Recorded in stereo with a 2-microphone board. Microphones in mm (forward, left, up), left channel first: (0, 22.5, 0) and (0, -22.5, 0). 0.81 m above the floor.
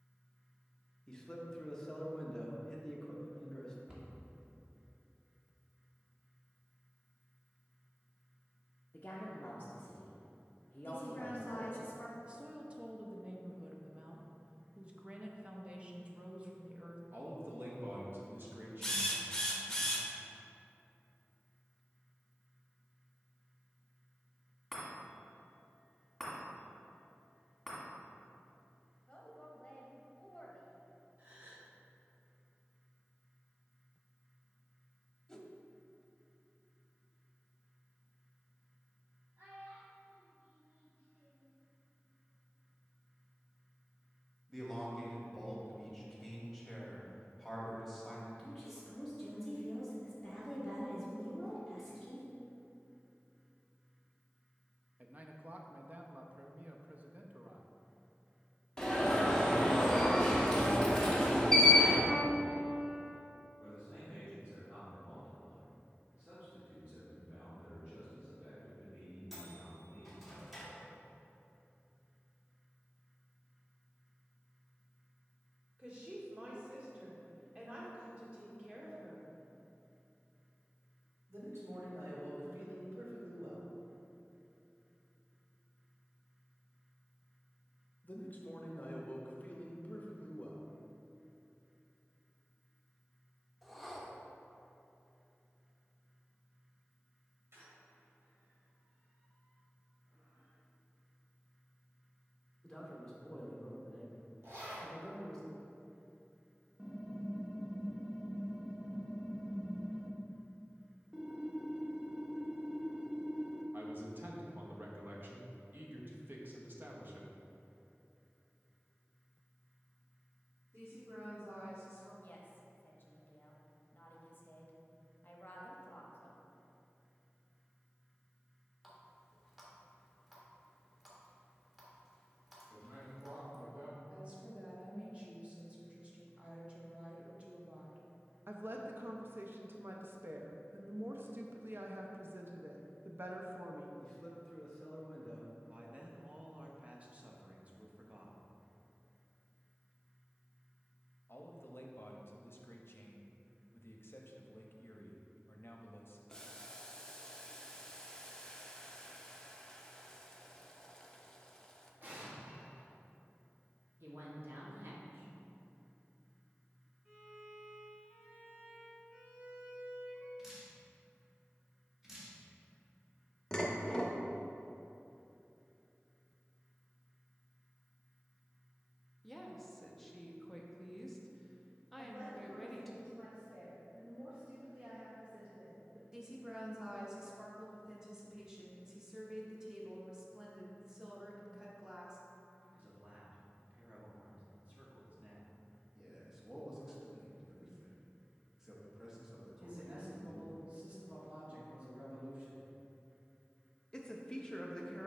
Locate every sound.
1.1 s a man speaking: 15° left (ahead or behind), 0.8 m
3.9 s a cupboard door: 15° right (ahead or behind), 1.3 m
8.9 s a woman speaking: 40° left (ahead or behind), 0.6 m
10.8 s a woman speaking: 40° left (ahead or behind), 1.4 m
12.2 s a woman speaking: 25° right (ahead or behind), 0.8 m
17.1 s a man speaking: 50° right (ahead or behind), 1.1 m
18.8 s a drill: 15° left (ahead or behind), 0.8 m
24.7 s a chime: 5° right (ahead or behind), 1.9 m
29.1 s a woman speaking: 20° left (ahead or behind), 1.0 m
31.2 s a gasp: 45° right (ahead or behind), 1.4 m
35.3 s a whoosh: 10° left (ahead or behind), 0.6 m
39.4 s a child speaking: 75° right (ahead or behind), 2.0 m
44.5 s a man speaking: 5° right (ahead or behind), 1.6 m
48.4 s a woman speaking: centre (ahead or behind), 1.4 m
55.0 s a man speaking: 35° right (ahead or behind), 0.5 m
58.8 s an alarm: 15° left (ahead or behind), 0.9 m
62.1 s a piano: 10° left (ahead or behind), 0.7 m
63.6 s a man speaking: 30° right (ahead or behind), 2 m
69.3 s a microwave: centre (ahead or behind), 2.0 m
75.8 s a woman speaking: 25° right (ahead or behind), 1.7 m
81.3 s a man speaking: 75° right (ahead or behind), 2 m
88.0 s a man speaking: 40° left (ahead or behind), 0.8 m
93.6 s a whoosh: centre (ahead or behind), 0.7 m
97.5 s a squeak: 65° right (ahead or behind), 2.0 m
102.6 s a man speaking: 15° left (ahead or behind), 1.8 m
104.4 s a zipper: 70° right (ahead or behind), 1.9 m
106.8 s typing on a keyboard: 10° right (ahead or behind), 0.9 m
113.7 s a man speaking: 45° right (ahead or behind), 0.9 m
120.7 s a woman speaking: 65° right (ahead or behind), 1.9 m
122.2 s a woman speaking: 45° left (ahead or behind), 1.0 m
128.8 s a running tap: centre (ahead or behind), 1.3 m
132.7 s a man speaking: 55° right (ahead or behind), 1.7 m
134.1 s a woman speaking: 25° right (ahead or behind), 1.2 m
138.5 s a woman speaking: 50° right (ahead or behind), 0.5 m
144.0 s a man speaking: 10° left (ahead or behind), 0.8 m
145.7 s a man speaking: 25° right (ahead or behind), 0.8 m
151.3 s a man speaking: 60° left (ahead or behind), 0.7 m
156.3 s boiling: 20° left (ahead or behind), 0.6 m
162.0 s an explosion: 45° right (ahead or behind), 1.6 m
164.0 s a man speaking: 60° right (ahead or behind), 1.4 m
167.1 s a violin: 30° right (ahead or behind), 1.2 m
170.4 s dripping: 10° right (ahead or behind), 1.7 m
173.5 s dishes clattering: 20° left (ahead or behind), 0.7 m
179.2 s a woman speaking: 5° left (ahead or behind), 0.8 m
182.0 s a woman speaking: 40° right (ahead or behind), 1.1 m
186.1 s a woman speaking: 10° right (ahead or behind), 1.0 m
192.6 s a man speaking: 35° right (ahead or behind), 1.5 m
195.9 s a man speaking: 10° right (ahead or behind), 1.1 m
199.6 s a man speaking: 30° right (ahead or behind), 1.9 m
203.9 s a woman speaking: 20° left (ahead or behind), 0.5 m